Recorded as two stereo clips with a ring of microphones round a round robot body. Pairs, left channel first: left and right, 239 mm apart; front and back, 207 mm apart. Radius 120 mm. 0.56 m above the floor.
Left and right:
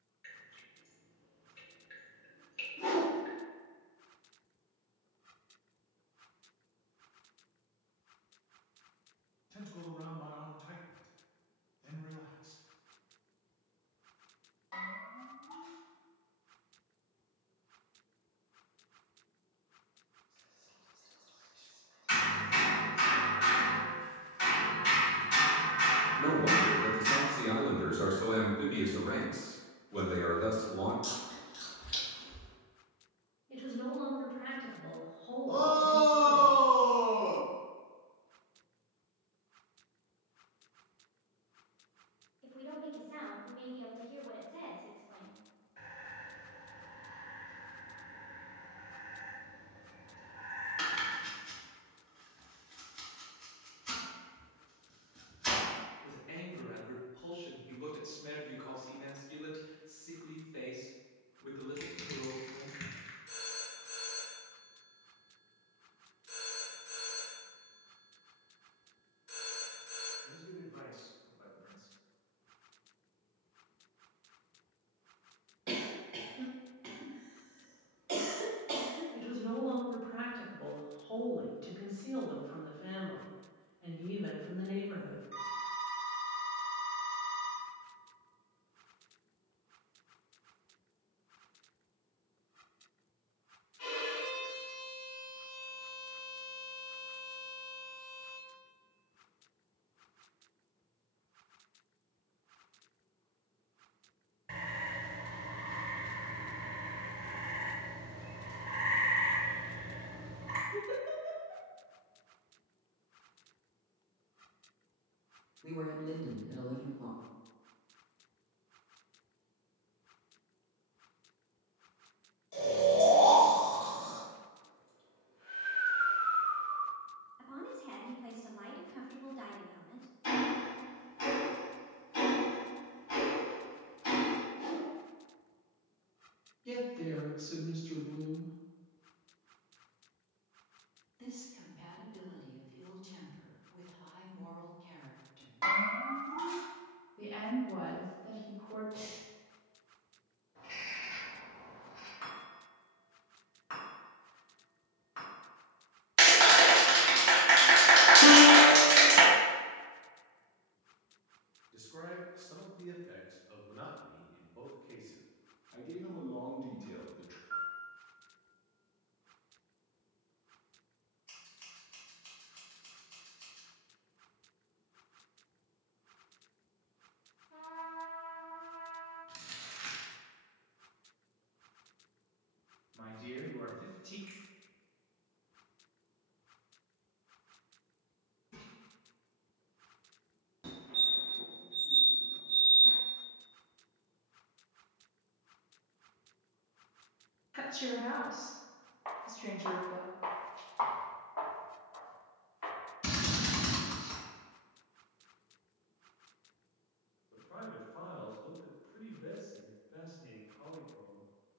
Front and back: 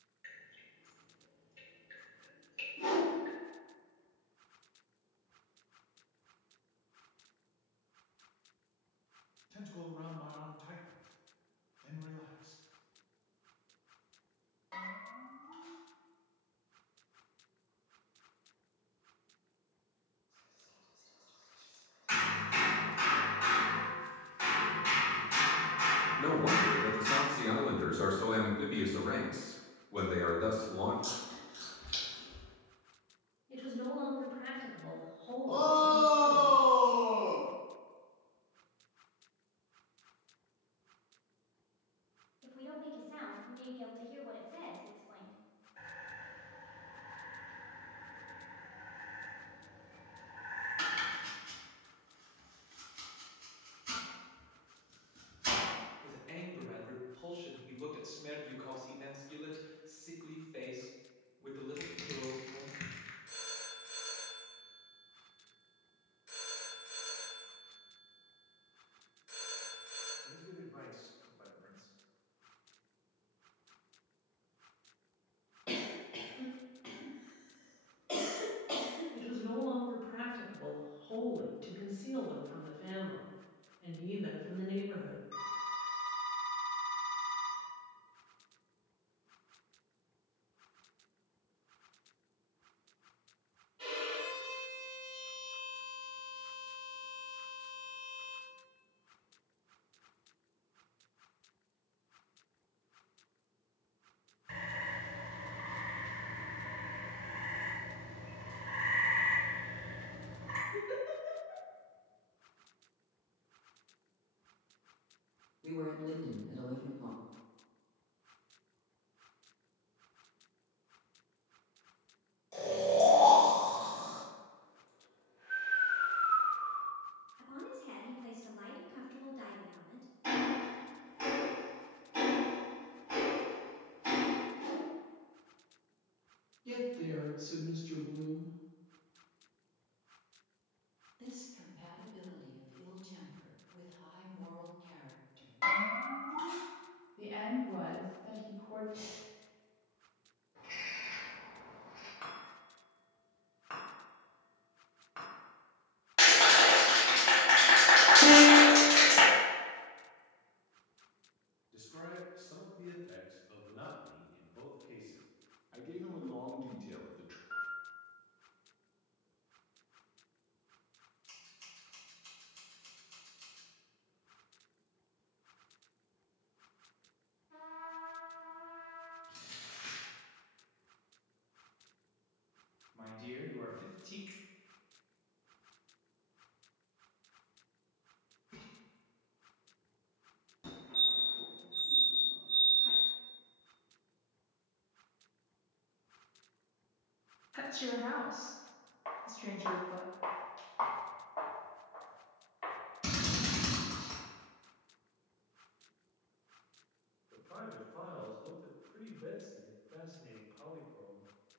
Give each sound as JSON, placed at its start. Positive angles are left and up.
{"t": 0.2, "sound": "dripping", "azimuth_deg": 110, "distance_m": 1.3}
{"t": 2.8, "sound": "a whoosh", "azimuth_deg": 35, "distance_m": 1.5}
{"t": 9.5, "sound": "a man speaking", "azimuth_deg": 35, "distance_m": 0.7}
{"t": 14.7, "sound": "a bell", "azimuth_deg": 85, "distance_m": 1.5}
{"t": 20.3, "sound": "whispering", "azimuth_deg": -65, "distance_m": 0.8}
{"t": 22.1, "sound": "hammering", "azimuth_deg": 80, "distance_m": 1.9}
{"t": 26.2, "sound": "a man speaking", "azimuth_deg": 50, "distance_m": 1.3}
{"t": 31.0, "sound": "chewing", "azimuth_deg": 100, "distance_m": 1.4}
{"t": 33.5, "sound": "a woman speaking", "azimuth_deg": 40, "distance_m": 1.7}
{"t": 35.5, "sound": "a shout", "azimuth_deg": 60, "distance_m": 1.0}
{"t": 42.4, "sound": "a woman speaking", "azimuth_deg": 70, "distance_m": 1.6}
{"t": 45.8, "sound": "a bird", "azimuth_deg": 45, "distance_m": 1.0}
{"t": 50.8, "sound": "chopping", "azimuth_deg": 180, "distance_m": 0.6}
{"t": 56.0, "sound": "a man speaking", "azimuth_deg": 90, "distance_m": 1.5}
{"t": 61.8, "sound": "crushing", "azimuth_deg": 45, "distance_m": 0.5}
{"t": 63.3, "sound": "a phone ringing", "azimuth_deg": 95, "distance_m": 1.8}
{"t": 70.2, "sound": "a man speaking", "azimuth_deg": 75, "distance_m": 1.1}
{"t": 75.7, "sound": "a cough", "azimuth_deg": -80, "distance_m": 0.7}
{"t": 79.1, "sound": "a woman speaking", "azimuth_deg": 25, "distance_m": 1.6}
{"t": 85.3, "sound": "a phone ringing", "azimuth_deg": -30, "distance_m": 1.0}
{"t": 93.8, "sound": "a violin", "azimuth_deg": 115, "distance_m": 0.8}
{"t": 104.5, "sound": "a bird", "azimuth_deg": -145, "distance_m": 0.6}
{"t": 110.7, "sound": "a giggle", "azimuth_deg": -30, "distance_m": 1.1}
{"t": 115.6, "sound": "a man speaking", "azimuth_deg": -140, "distance_m": 0.8}
{"t": 122.5, "sound": "snoring", "azimuth_deg": 75, "distance_m": 1.3}
{"t": 127.4, "sound": "a woman speaking", "azimuth_deg": -5, "distance_m": 1.0}
{"t": 130.2, "sound": "ticking", "azimuth_deg": 100, "distance_m": 1.5}
{"t": 134.5, "sound": "a whoosh", "azimuth_deg": 55, "distance_m": 1.5}
{"t": 136.7, "sound": "a woman speaking", "azimuth_deg": 175, "distance_m": 1.1}
{"t": 141.2, "sound": "a woman speaking", "azimuth_deg": 130, "distance_m": 1.0}
{"t": 145.6, "sound": "a bell", "azimuth_deg": -20, "distance_m": 1.3}
{"t": 147.2, "sound": "a woman speaking", "azimuth_deg": 45, "distance_m": 1.8}
{"t": 148.9, "sound": "breathing", "azimuth_deg": -5, "distance_m": 1.2}
{"t": 150.6, "sound": "a bird", "azimuth_deg": 45, "distance_m": 1.4}
{"t": 152.2, "sound": "a chime", "azimuth_deg": 95, "distance_m": 1.4}
{"t": 156.2, "sound": "a clap", "azimuth_deg": -70, "distance_m": 0.8}
{"t": 158.2, "sound": "a piano", "azimuth_deg": 120, "distance_m": 0.5}
{"t": 161.7, "sound": "a man speaking", "azimuth_deg": -35, "distance_m": 0.6}
{"t": 165.7, "sound": "a man speaking", "azimuth_deg": 95, "distance_m": 0.8}
{"t": 167.5, "sound": "a piano", "azimuth_deg": -65, "distance_m": 0.7}
{"t": 171.3, "sound": "scissors", "azimuth_deg": 165, "distance_m": 1.1}
{"t": 177.5, "sound": "a trumpet", "azimuth_deg": 40, "distance_m": 1.6}
{"t": 179.3, "sound": "crumpling", "azimuth_deg": -70, "distance_m": 0.5}
{"t": 182.9, "sound": "a man speaking", "azimuth_deg": 65, "distance_m": 1.1}
{"t": 184.3, "sound": "a finger snap", "azimuth_deg": -15, "distance_m": 1.4}
{"t": 188.5, "sound": "a splash", "azimuth_deg": 95, "distance_m": 1.7}
{"t": 190.6, "sound": "a fire alarm", "azimuth_deg": -20, "distance_m": 1.5}
{"t": 197.5, "sound": "a woman speaking", "azimuth_deg": 70, "distance_m": 0.7}
{"t": 199.1, "sound": "footsteps", "azimuth_deg": -15, "distance_m": 0.6}
{"t": 203.0, "sound": "a drill", "azimuth_deg": 90, "distance_m": 1.6}
{"t": 207.3, "sound": "a man speaking", "azimuth_deg": 95, "distance_m": 1.2}